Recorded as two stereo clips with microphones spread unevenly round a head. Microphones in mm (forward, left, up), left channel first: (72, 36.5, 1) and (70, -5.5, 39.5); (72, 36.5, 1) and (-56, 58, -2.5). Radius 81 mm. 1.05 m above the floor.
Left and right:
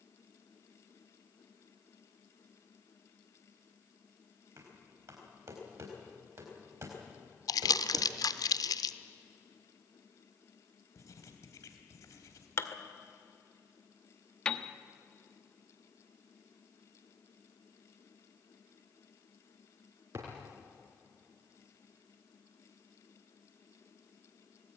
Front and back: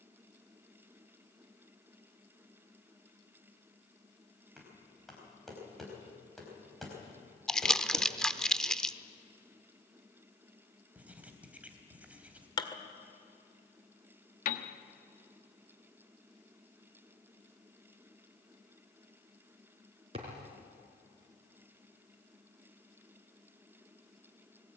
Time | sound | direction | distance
4.6 | knocking | 100° right | 4 m
7.5 | crumpling | 75° left | 0.8 m
10.9 | writing | 90° left | 3.5 m
12.6 | dishes clattering | 50° left | 2 m
14.4 | a piano | 15° left | 1.3 m
20.1 | a thud | 130° right | 3.5 m